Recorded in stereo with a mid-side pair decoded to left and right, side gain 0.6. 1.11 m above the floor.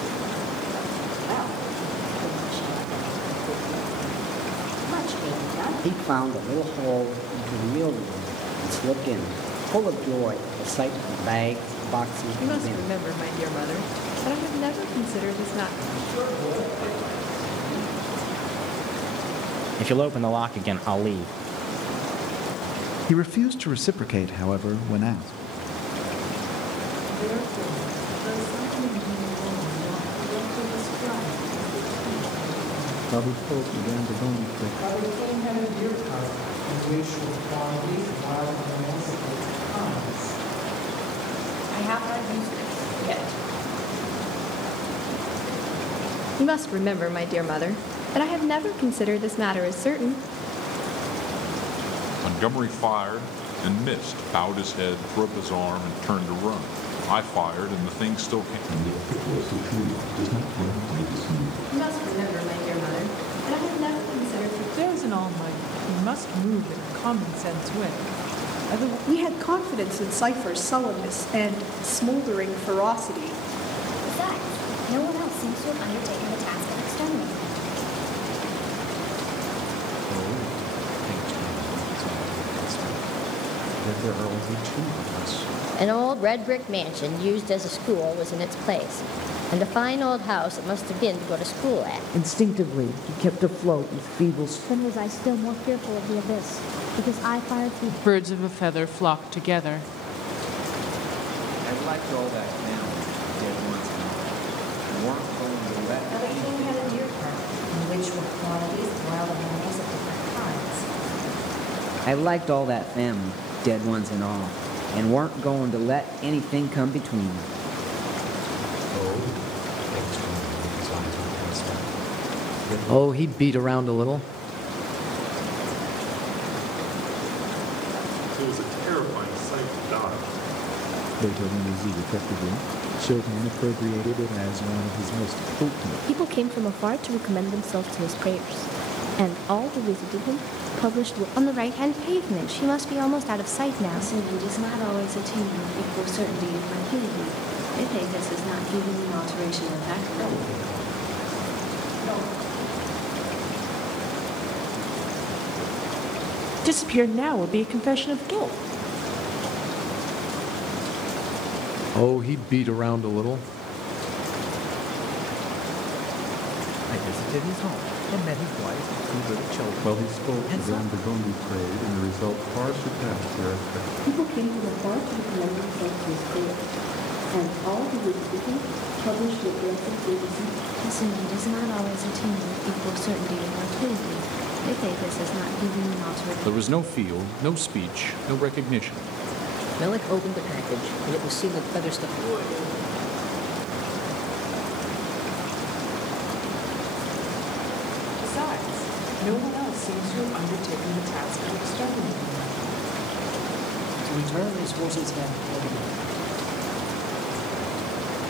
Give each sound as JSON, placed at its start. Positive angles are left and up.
{"t": 1.3, "sound": "a woman speaking", "azimuth_deg": -65, "distance_m": 3.5}
{"t": 5.8, "sound": "a man speaking", "azimuth_deg": -35, "distance_m": 1.6}
{"t": 12.4, "sound": "a woman speaking", "azimuth_deg": 50, "distance_m": 1.6}
{"t": 15.8, "sound": "a man speaking", "azimuth_deg": 30, "distance_m": 7.0}
{"t": 19.8, "sound": "a man speaking", "azimuth_deg": -30, "distance_m": 0.5}
{"t": 23.1, "sound": "a man speaking", "azimuth_deg": 65, "distance_m": 0.6}
{"t": 27.1, "sound": "a woman speaking", "azimuth_deg": -10, "distance_m": 4.0}
{"t": 33.1, "sound": "a man speaking", "azimuth_deg": 10, "distance_m": 1.4}
{"t": 34.8, "sound": "a woman speaking", "azimuth_deg": 45, "distance_m": 4.0}
{"t": 41.7, "sound": "a woman speaking", "azimuth_deg": 15, "distance_m": 7.0}
{"t": 46.4, "sound": "a woman speaking", "azimuth_deg": 15, "distance_m": 1.3}
{"t": 52.2, "sound": "a man speaking", "azimuth_deg": 70, "distance_m": 0.8}
{"t": 58.7, "sound": "a man speaking", "azimuth_deg": -10, "distance_m": 6.0}
{"t": 61.7, "sound": "a woman speaking", "azimuth_deg": 25, "distance_m": 8.0}
{"t": 64.6, "sound": "a woman speaking", "azimuth_deg": -60, "distance_m": 1.6}
{"t": 69.1, "sound": "a woman speaking", "azimuth_deg": -5, "distance_m": 1.9}
{"t": 74.1, "sound": "a woman speaking", "azimuth_deg": 55, "distance_m": 3.0}
{"t": 80.1, "sound": "a man speaking", "azimuth_deg": -35, "distance_m": 1.5}
{"t": 85.8, "sound": "a woman speaking", "azimuth_deg": 45, "distance_m": 0.7}
{"t": 92.1, "sound": "a woman speaking", "azimuth_deg": 35, "distance_m": 0.6}
{"t": 94.7, "sound": "a woman speaking", "azimuth_deg": 60, "distance_m": 0.5}
{"t": 98.0, "sound": "a woman speaking", "azimuth_deg": 65, "distance_m": 0.5}
{"t": 101.6, "sound": "a man speaking", "azimuth_deg": -60, "distance_m": 1.9}
{"t": 106.1, "sound": "a woman speaking", "azimuth_deg": 5, "distance_m": 6.5}
{"t": 112.1, "sound": "a man speaking", "azimuth_deg": -20, "distance_m": 0.6}
{"t": 118.9, "sound": "a man speaking", "azimuth_deg": 25, "distance_m": 3.5}
{"t": 122.9, "sound": "a man speaking", "azimuth_deg": 5, "distance_m": 0.6}
{"t": 128.4, "sound": "a man speaking", "azimuth_deg": -65, "distance_m": 3.5}
{"t": 131.2, "sound": "a man speaking", "azimuth_deg": -5, "distance_m": 0.6}
{"t": 136.1, "sound": "a woman speaking", "azimuth_deg": -50, "distance_m": 0.6}
{"t": 141.4, "sound": "a woman speaking", "azimuth_deg": 0, "distance_m": 0.8}
{"t": 143.9, "sound": "a woman speaking", "azimuth_deg": 0, "distance_m": 2.5}
{"t": 150.2, "sound": "a man speaking", "azimuth_deg": 50, "distance_m": 3.5}
{"t": 156.7, "sound": "a woman speaking", "azimuth_deg": 0, "distance_m": 1.2}
{"t": 161.9, "sound": "a man speaking", "azimuth_deg": 50, "distance_m": 0.5}
{"t": 166.9, "sound": "a man speaking", "azimuth_deg": 40, "distance_m": 0.9}
{"t": 169.8, "sound": "a man speaking", "azimuth_deg": 25, "distance_m": 1.7}
{"t": 174.1, "sound": "a woman speaking", "azimuth_deg": 15, "distance_m": 3.0}
{"t": 180.8, "sound": "a woman speaking", "azimuth_deg": 10, "distance_m": 1.4}
{"t": 186.4, "sound": "a man speaking", "azimuth_deg": -65, "distance_m": 0.7}
{"t": 189.8, "sound": "a man speaking", "azimuth_deg": 15, "distance_m": 1.1}
{"t": 192.2, "sound": "a woman speaking", "azimuth_deg": 5, "distance_m": 3.0}
{"t": 198.2, "sound": "a woman speaking", "azimuth_deg": 25, "distance_m": 3.5}
{"t": 204.1, "sound": "a man speaking", "azimuth_deg": 10, "distance_m": 2.0}